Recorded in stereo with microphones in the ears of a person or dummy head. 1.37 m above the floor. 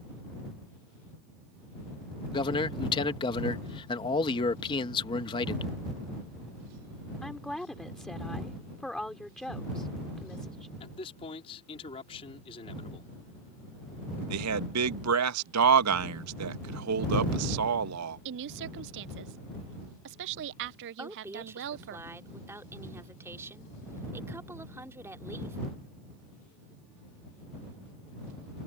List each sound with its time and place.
2.3 s a man speaking: 25° left (ahead or behind)
7.2 s a woman speaking: 5° left (ahead or behind)
10.8 s a man speaking: 30° left (ahead or behind)
14.3 s a man speaking: 85° right
18.2 s a woman speaking: 60° right (ahead or behind)
21.0 s a woman speaking: 10° right (ahead or behind)